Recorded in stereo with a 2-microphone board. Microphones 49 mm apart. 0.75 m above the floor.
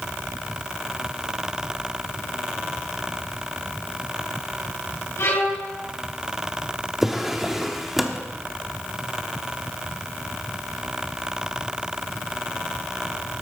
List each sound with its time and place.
5.2 s a violin: 65° left (ahead or behind), 4.5 m
7.0 s a drawer: 5° right (ahead or behind), 0.9 m